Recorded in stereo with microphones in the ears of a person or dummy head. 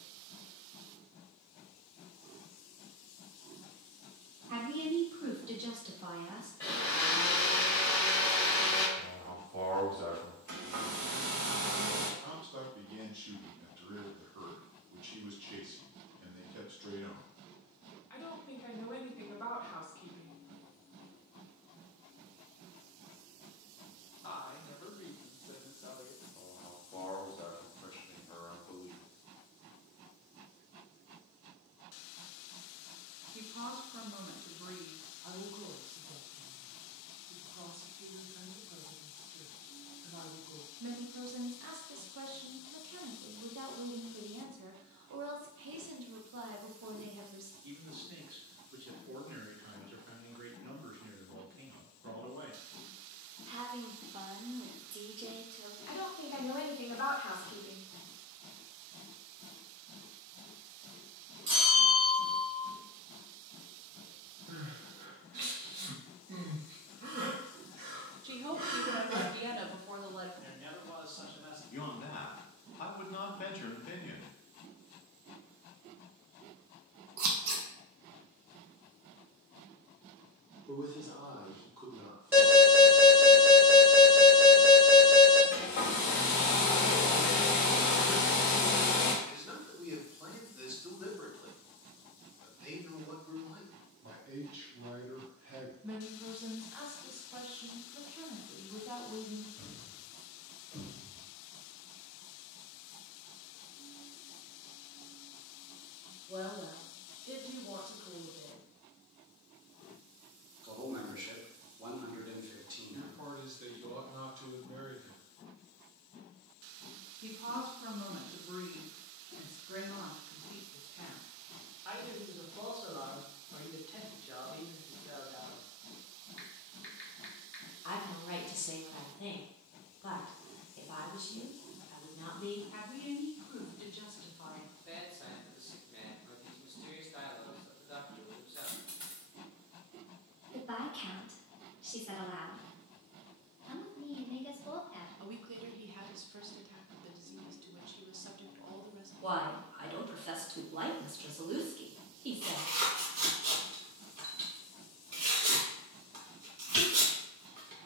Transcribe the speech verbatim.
Have we any proof to justify us? How far was that from? Comstock began shooting at the rear of the herd, which he was chasing, and they kept straight on. I don't think I know anything about housekeeping. I never read them, said Miss Elliot. Oh, how far was that from questioning her unbelief? He paused for a moment to breathe. I will go, Sebastian. The prosecutors and the president stood, and I will go. Many persons ask this question mechanically without waiting for the answer, or else hasten to reply before they have received. Even the snakes, which at ordinary times are found in great numbers near the volcano, crawled away. Having fun with D J till... I don't think I know anything about housekeeping. She hoped he would have left Vienna before the letter. There never was such a mess. Beyond that, I would not venture an opinion. But with his eyes, he could not. It's not that we have planned this deliberately, but they know what we're like. By H. Rider Haggard. Many persons ask this question mechanically without waiting. Well, well, did we want to call it? Total membership, one hundred fifteen. Your part is that you ought not to have married him. He paused for a moment to breathe and sprang on to complete his count. Either he was a false alarm or he would take the job even if he fell down. I've no right to say what I think, but if I was you, I would not be. Have we any proof to justify it? Bad sign for the sick man, or these mysterious dialogues of the doctor with himself. The Viscount, she said aloud. Come with me and make us both happy. A week later, he had his first attack of the disease to which he was subject all the rest of his life. Why, I don't profess to like Mister Zalewski, he said.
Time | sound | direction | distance
4.5 | a woman speaking | 55° right (ahead or behind) | 1.6 m
6.6 | a blender | 15° left (ahead or behind) | 1.3 m
9.0 | a man speaking | 60° right (ahead or behind) | 1.9 m
10.5 | a hair dryer | 60° right (ahead or behind) | 0.6 m
12.2 | a man speaking | 60° right (ahead or behind) | 0.8 m
18.1 | a woman speaking | 15° left (ahead or behind) | 1.1 m
24.2 | a woman speaking | 30° left (ahead or behind) | 1.0 m
26.4 | a man speaking | 20° left (ahead or behind) | 0.7 m
33.3 | a woman speaking | 50° right (ahead or behind) | 0.7 m
35.2 | a woman speaking | 65° right (ahead or behind) | 0.9 m
40.8 | a woman speaking | 70° right (ahead or behind) | 0.5 m
47.6 | a man speaking | 70° right (ahead or behind) | 1.0 m
53.5 | a woman speaking | 30° right (ahead or behind) | 0.7 m
55.9 | a woman speaking | 55° left (ahead or behind) | 0.8 m
61.5 | a bell | 35° right (ahead or behind) | 1.0 m
64.5 | crying | 45° right (ahead or behind) | 1.0 m
68.2 | a woman speaking | 20° right (ahead or behind) | 0.9 m
70.4 | a man speaking | 10° right (ahead or behind) | 1.8 m
71.7 | a man speaking | 40° left (ahead or behind) | 0.7 m
77.2 | scissors | 75° right (ahead or behind) | 0.6 m
80.7 | a man speaking | 20° right (ahead or behind) | 1.0 m
82.3 | an alarm | 10° right (ahead or behind) | 1.4 m
85.5 | a hair dryer | 35° left (ahead or behind) | 0.6 m
89.2 | a man speaking | 5° right (ahead or behind) | 1.2 m
94.0 | a man speaking | 75° right (ahead or behind) | 1.2 m
95.8 | a woman speaking | 5° right (ahead or behind) | 0.5 m
99.6 | a thud | 5° left (ahead or behind) | 1.2 m
106.3 | a woman speaking | 40° right (ahead or behind) | 1.3 m
110.6 | a man speaking | 20° right (ahead or behind) | 1.2 m
112.9 | a man speaking | 40° right (ahead or behind) | 1.3 m
117.2 | a woman speaking | 50° right (ahead or behind) | 0.8 m
121.8 | a man speaking | 10° right (ahead or behind) | 1.4 m
126.4 | typing on a keyboard | 10° left (ahead or behind) | 1.0 m
127.8 | a woman speaking | 45° left (ahead or behind) | 1.4 m
132.7 | a woman speaking | 45° left (ahead or behind) | 1.1 m
134.7 | a man speaking | 5° right (ahead or behind) | 1.6 m
138.5 | a dropped coin | 20° right (ahead or behind) | 1.2 m
140.5 | a woman speaking | 30° right (ahead or behind) | 1.5 m
143.7 | a woman speaking | 15° left (ahead or behind) | 1.0 m
145.2 | a woman speaking | 85° right | 0.6 m
149.2 | a woman speaking | 35° right (ahead or behind) | 1.2 m
152.4 | tearing paper | 45° right (ahead or behind) | 1.1 m
156.7 | a crack | 20° right (ahead or behind) | 2.0 m